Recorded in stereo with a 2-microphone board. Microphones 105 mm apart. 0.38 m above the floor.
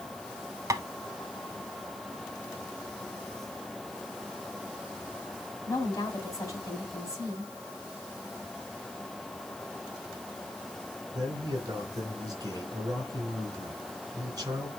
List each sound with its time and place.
0.7 s tapping: 35° right (ahead or behind), 0.6 m
5.7 s a woman speaking: 35° left (ahead or behind), 3 m
11.1 s a man speaking: 40° right (ahead or behind), 3.5 m